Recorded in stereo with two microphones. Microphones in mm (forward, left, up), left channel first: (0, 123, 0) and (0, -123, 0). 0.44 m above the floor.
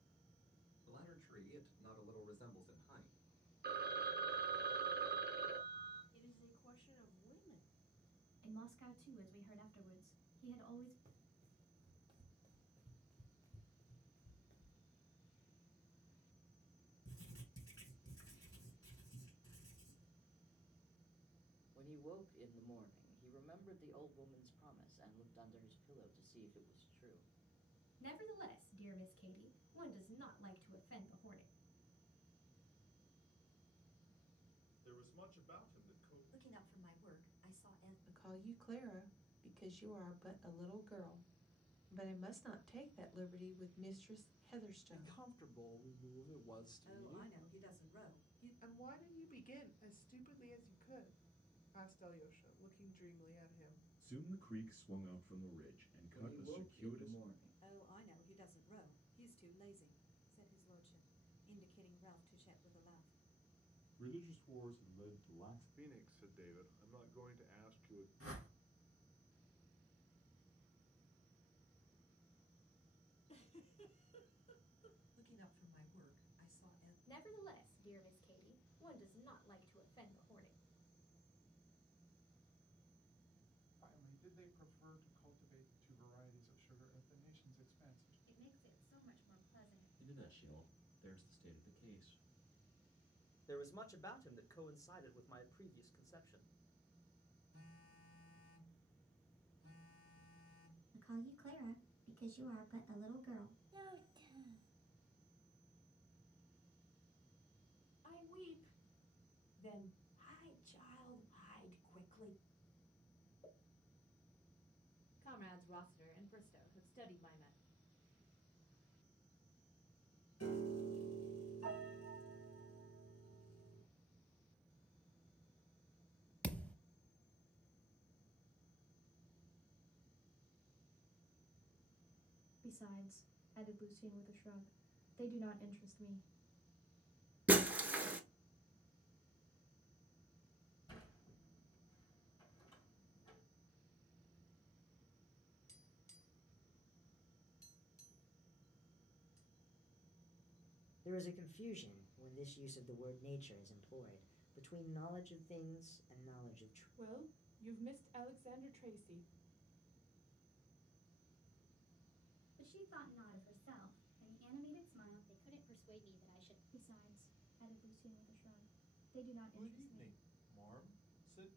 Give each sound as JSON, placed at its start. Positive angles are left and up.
{"t": 0.9, "sound": "a man speaking", "side_deg": 60, "distance_m": 2.5}
{"t": 3.6, "sound": "a phone ringing", "side_deg": -40, "distance_m": 0.6}
{"t": 6.1, "sound": "a woman speaking", "side_deg": 20, "distance_m": 1.2}
{"t": 8.4, "sound": "a woman speaking", "side_deg": 45, "distance_m": 2.5}
{"t": 11.1, "sound": "running footsteps", "side_deg": -30, "distance_m": 1.6}
{"t": 17.1, "sound": "writing", "side_deg": 15, "distance_m": 3.0}
{"t": 21.8, "sound": "a man speaking", "side_deg": 5, "distance_m": 1.2}
{"t": 28.0, "sound": "a woman speaking", "side_deg": 65, "distance_m": 1.9}
{"t": 34.8, "sound": "a man speaking", "side_deg": 35, "distance_m": 2.5}
{"t": 36.3, "sound": "a woman speaking", "side_deg": 55, "distance_m": 1.7}
{"t": 38.1, "sound": "a woman speaking", "side_deg": 0, "distance_m": 1.3}
{"t": 44.9, "sound": "a man speaking", "side_deg": 15, "distance_m": 0.8}
{"t": 46.9, "sound": "a woman speaking", "side_deg": 45, "distance_m": 1.6}
{"t": 48.6, "sound": "a woman speaking", "side_deg": 35, "distance_m": 1.1}
{"t": 54.0, "sound": "a man speaking", "side_deg": 30, "distance_m": 1.8}
{"t": 56.1, "sound": "a man speaking", "side_deg": 35, "distance_m": 2.0}
{"t": 57.6, "sound": "a woman speaking", "side_deg": 25, "distance_m": 1.0}
{"t": 64.0, "sound": "a man speaking", "side_deg": 25, "distance_m": 3.0}
{"t": 65.8, "sound": "a man speaking", "side_deg": -5, "distance_m": 0.8}
{"t": 68.2, "sound": "a whoosh", "side_deg": 65, "distance_m": 1.5}
{"t": 73.3, "sound": "a giggle", "side_deg": 25, "distance_m": 0.9}
{"t": 75.2, "sound": "a woman speaking", "side_deg": 60, "distance_m": 1.9}
{"t": 77.1, "sound": "a woman speaking", "side_deg": 20, "distance_m": 1.8}
{"t": 83.8, "sound": "a man speaking", "side_deg": 15, "distance_m": 2.5}
{"t": 88.3, "sound": "a woman speaking", "side_deg": 50, "distance_m": 2.5}
{"t": 90.0, "sound": "a man speaking", "side_deg": 50, "distance_m": 2.0}
{"t": 93.5, "sound": "a man speaking", "side_deg": 15, "distance_m": 0.9}
{"t": 97.5, "sound": "a phone buzzing", "side_deg": 60, "distance_m": 2.0}
{"t": 100.9, "sound": "a woman speaking", "side_deg": 10, "distance_m": 2.5}
{"t": 103.7, "sound": "a child speaking", "side_deg": -20, "distance_m": 0.5}
{"t": 108.0, "sound": "a woman speaking", "side_deg": 30, "distance_m": 2.5}
{"t": 113.4, "sound": "a pop", "side_deg": 15, "distance_m": 3.0}
{"t": 115.2, "sound": "a woman speaking", "side_deg": 35, "distance_m": 1.1}
{"t": 120.4, "sound": "a piano", "side_deg": 75, "distance_m": 1.9}
{"t": 126.4, "sound": "a thud", "side_deg": 5, "distance_m": 0.6}
{"t": 132.6, "sound": "a woman speaking", "side_deg": 10, "distance_m": 2.0}
{"t": 137.5, "sound": "breaking glass", "side_deg": -5, "distance_m": 0.7}
{"t": 140.9, "sound": "a sliding door", "side_deg": 20, "distance_m": 2.5}
{"t": 145.7, "sound": "tapping", "side_deg": 15, "distance_m": 2.0}
{"t": 151.1, "sound": "a man speaking", "side_deg": 30, "distance_m": 0.8}
{"t": 157.0, "sound": "a woman speaking", "side_deg": -25, "distance_m": 1.5}
{"t": 162.6, "sound": "a woman speaking", "side_deg": 60, "distance_m": 1.8}
{"t": 165.3, "sound": "a woman speaking", "side_deg": 25, "distance_m": 1.3}
{"t": 166.7, "sound": "a woman speaking", "side_deg": 35, "distance_m": 2.0}
{"t": 169.5, "sound": "a man speaking", "side_deg": 30, "distance_m": 1.6}